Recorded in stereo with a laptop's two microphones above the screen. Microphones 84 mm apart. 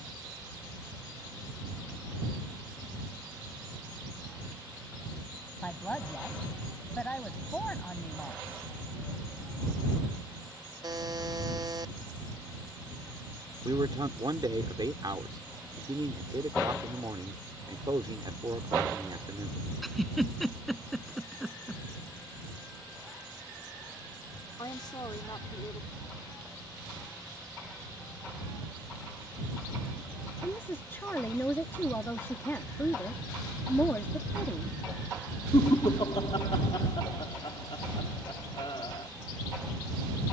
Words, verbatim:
My blood, yes, but I was born on New Mars. We were taught one day of eight hours, beginning at eight o'clock in the morning and closing at four o'clock in the afternoon. I am sorry not to be able to. Missus Charlie knows it too, although she can't prove it. More's the pity.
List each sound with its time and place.
5.6 s a woman speaking: 15° left (ahead or behind)
10.8 s a buzzer: 50° right (ahead or behind)
13.7 s a man speaking: 60° right (ahead or behind)
19.8 s a giggle: centre (ahead or behind)
24.6 s a woman speaking: 55° left (ahead or behind)
30.4 s a woman speaking: 30° left (ahead or behind)
35.5 s laughter: 80° left